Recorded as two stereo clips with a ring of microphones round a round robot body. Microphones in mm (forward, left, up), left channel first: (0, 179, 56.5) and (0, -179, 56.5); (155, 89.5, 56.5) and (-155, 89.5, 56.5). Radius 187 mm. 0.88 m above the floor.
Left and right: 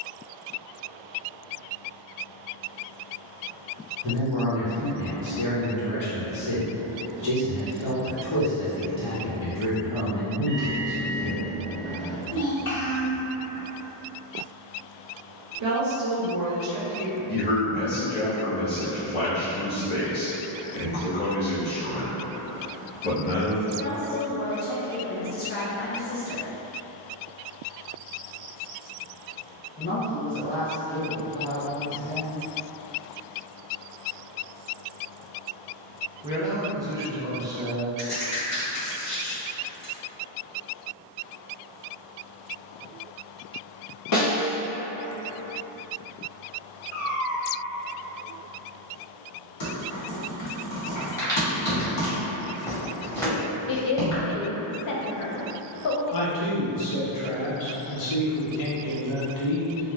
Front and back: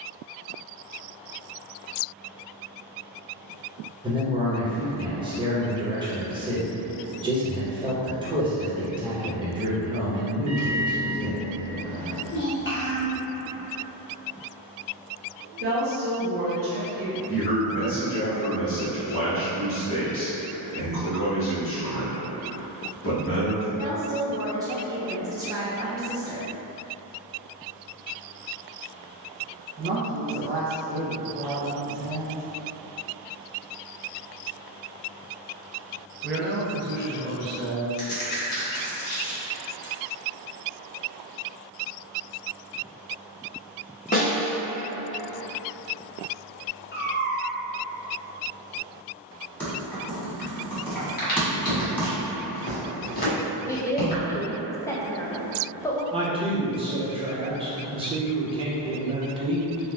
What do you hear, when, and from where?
4.0 s a man speaking: 110° left, 1.2 m
10.5 s a microwave: straight behind, 0.7 m
12.3 s a child speaking: 55° left, 1.6 m
15.6 s a woman speaking: 120° right, 0.7 m
17.3 s a man speaking: 35° left, 1.2 m
23.8 s a woman speaking: 115° left, 0.5 m
29.8 s a woman speaking: 140° left, 0.7 m
36.2 s a man speaking: 165° right, 0.7 m
38.0 s a crack: 20° left, 1.3 m
44.1 s a snare drum: 60° left, 1.5 m
46.9 s a cat meowing: 60° left, 0.7 m
49.6 s typing on a keyboard: 85° left, 1.5 m
51.2 s a crack: 20° left, 0.7 m
53.7 s a woman speaking: 80° left, 0.6 m
56.1 s a man speaking: 110° left, 1.0 m